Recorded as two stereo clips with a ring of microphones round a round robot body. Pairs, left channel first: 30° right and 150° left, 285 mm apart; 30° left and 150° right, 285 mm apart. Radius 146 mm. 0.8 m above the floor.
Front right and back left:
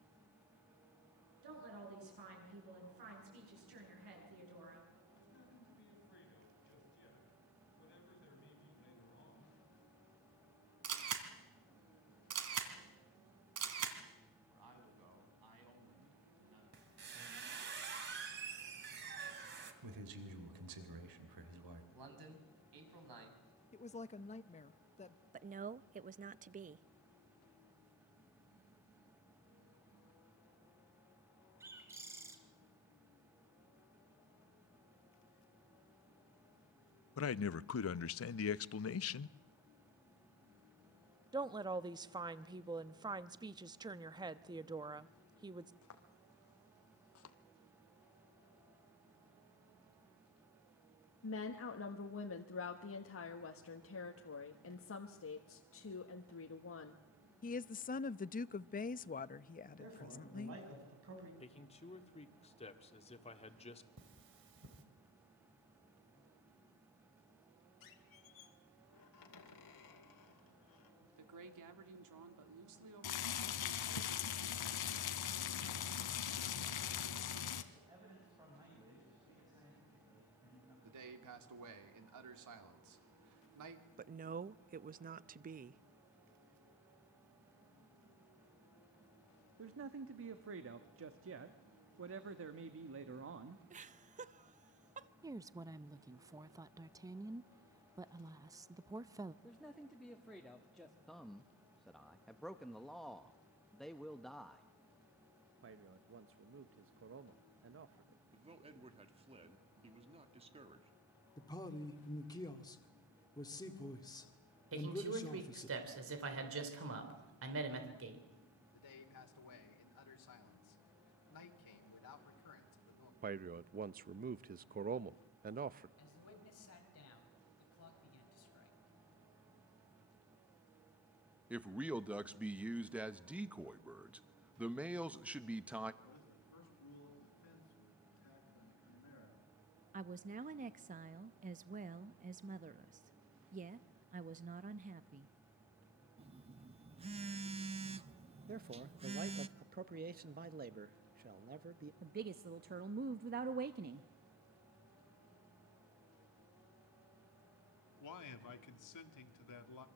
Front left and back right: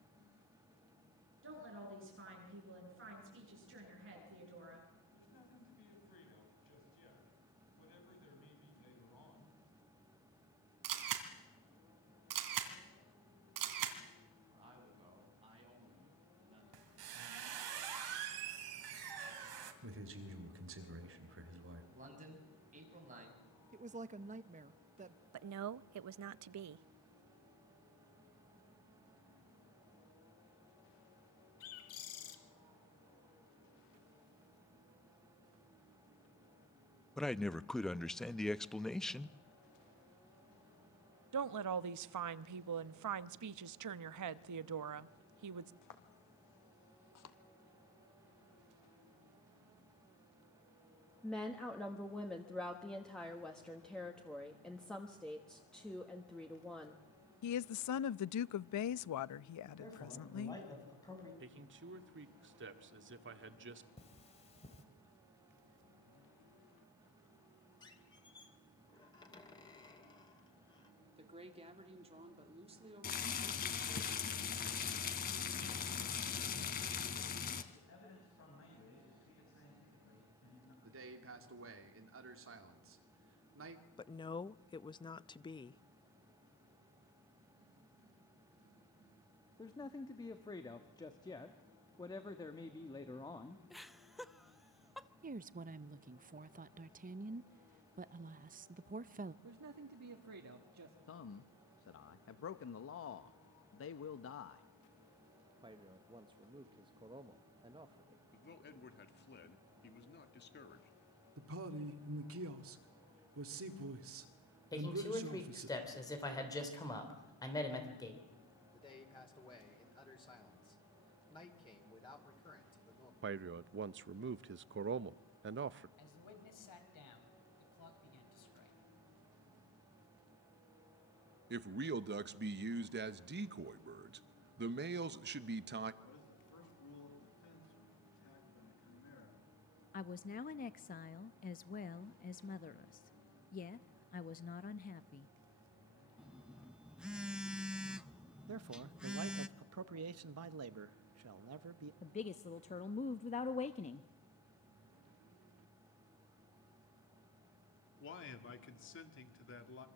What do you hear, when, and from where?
1.4 s a woman speaking: 160° left, 10 m
5.1 s a man speaking: 25° left, 6.5 m
10.8 s a camera shutter: 170° right, 3 m
14.5 s a man speaking: 140° left, 7 m
16.7 s a squeak: 155° right, 2.5 m
19.8 s a man speaking: 165° left, 3 m
21.9 s a man speaking: 145° left, 6 m
23.7 s a woman speaking: 90° right, 0.6 m
25.3 s a woman speaking: 150° right, 0.5 m
31.6 s a bird: 70° left, 2.5 m
37.2 s a man speaking: 60° right, 0.7 m
41.3 s a woman speaking: 135° right, 0.9 m
45.8 s footsteps: 10° left, 3 m; by 47.4 s straight ahead, 1.2 m
51.2 s a woman speaking: 55° right, 1.4 m
57.4 s a woman speaking: 30° left, 0.6 m
59.8 s a man speaking: 110° left, 6.5 m
61.4 s a man speaking: 100° right, 1.6 m
64.0 s cutlery clinking: 100° left, 2 m
67.8 s a squeak: 45° right, 2 m
71.0 s a woman speaking: 140° left, 2.5 m
73.0 s boiling: 30° right, 1.6 m
77.7 s a man speaking: 75° left, 6.5 m
80.8 s a man speaking: 165° left, 2.5 m
84.0 s a woman speaking: 100° left, 0.5 m
89.6 s a man speaking: 105° left, 1.2 m
93.7 s laughter: 120° left, 0.8 m
95.2 s a woman speaking: 145° right, 0.6 m
99.4 s a man speaking: 120° right, 1.5 m
101.1 s a man speaking: 60° left, 0.8 m
105.6 s a man speaking: 145° left, 1.1 m
108.3 s a man speaking: 80° left, 2 m
111.4 s a man speaking: 105° right, 1.7 m
114.7 s a man speaking: 110° left, 3.5 m
118.7 s a man speaking: 45° right, 2 m
123.2 s a man speaking: 165° right, 0.6 m
126.0 s a man speaking: 10° left, 4.5 m
131.5 s a man speaking: 125° right, 0.9 m
136.0 s a man speaking: 5° left, 8.5 m
139.9 s a woman speaking: 90° left, 0.6 m
146.2 s a phone buzzing: 130° left, 0.7 m
148.5 s a man speaking: 155° right, 1.0 m
152.0 s a woman speaking: 95° left, 0.8 m
158.0 s a man speaking: 15° right, 2 m